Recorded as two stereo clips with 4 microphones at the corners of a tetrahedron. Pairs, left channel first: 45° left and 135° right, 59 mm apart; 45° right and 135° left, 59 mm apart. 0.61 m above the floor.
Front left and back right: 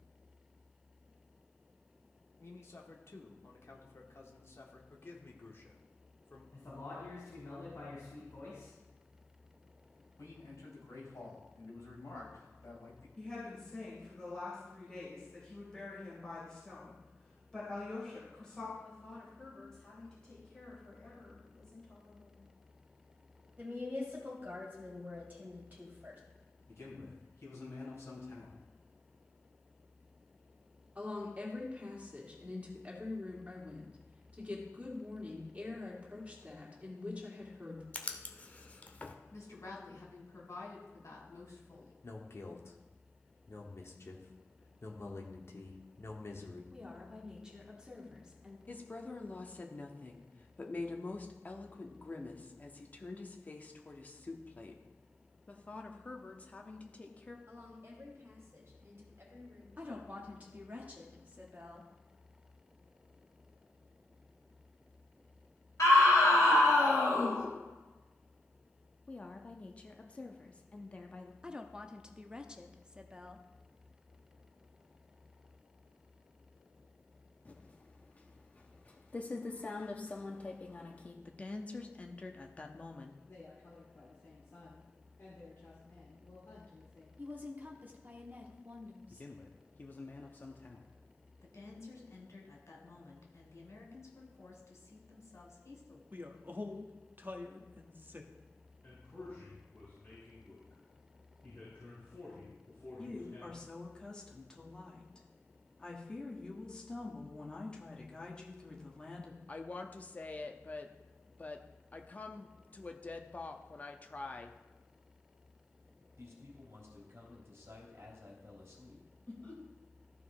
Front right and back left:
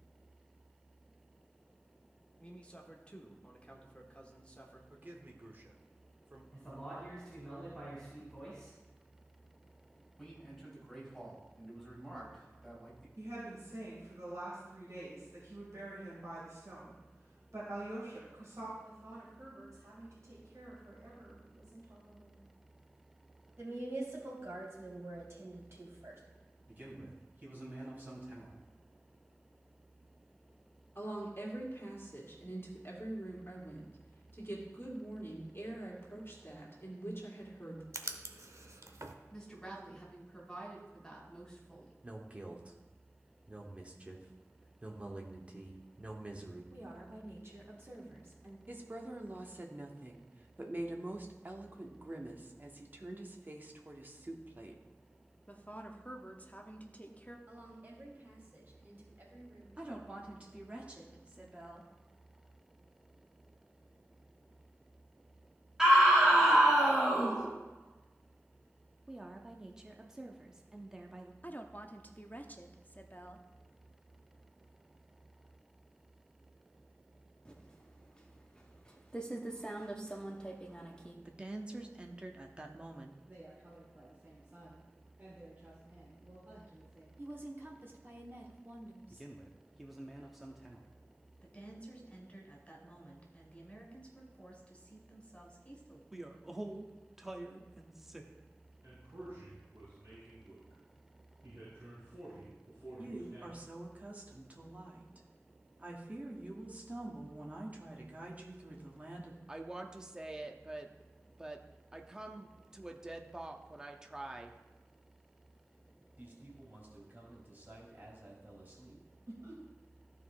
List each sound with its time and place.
2.4 s a man speaking: 20° left, 1.2 m
4.9 s a man speaking: 85° left, 1.2 m
6.5 s a man speaking: 30° left, 2.5 m
10.2 s a man speaking: 50° left, 3.5 m
13.2 s a woman speaking: 120° left, 3 m
18.8 s a woman speaking: 110° left, 3.5 m
23.6 s a woman speaking: 165° left, 3 m
26.7 s a man speaking: 75° left, 3.5 m
30.9 s a woman speaking: 75° right, 2.0 m
37.9 s writing: 110° left, 0.7 m
39.3 s a woman speaking: 35° left, 3 m
42.0 s a man speaking: 70° left, 1.2 m
46.7 s a woman speaking: 150° left, 1.8 m
48.7 s a woman speaking: 95° left, 0.9 m
55.5 s a woman speaking: 5° right, 0.8 m
57.5 s a woman speaking: straight behind, 3 m
59.8 s a woman speaking: straight behind, 1.2 m
65.8 s a scream: 50° left, 4 m
69.1 s a woman speaking: 70° left, 0.6 m
71.4 s a woman speaking: 70° right, 0.6 m
77.5 s typing on a keyboard: 15° left, 0.8 m
81.2 s a woman speaking: 85° left, 0.8 m
83.2 s a woman speaking: 80° left, 1.7 m
87.2 s a woman speaking: 175° left, 1.0 m
89.1 s a man speaking: 45° left, 0.6 m
91.4 s a woman speaking: 20° left, 2 m
96.1 s a man speaking: 145° right, 0.8 m
98.8 s a man speaking: 105° left, 4.5 m
103.0 s a woman speaking: 105° left, 1.3 m
109.5 s a woman speaking: 70° left, 0.6 m
116.2 s a man speaking: 175° right, 3 m
119.3 s laughter: 110° left, 3 m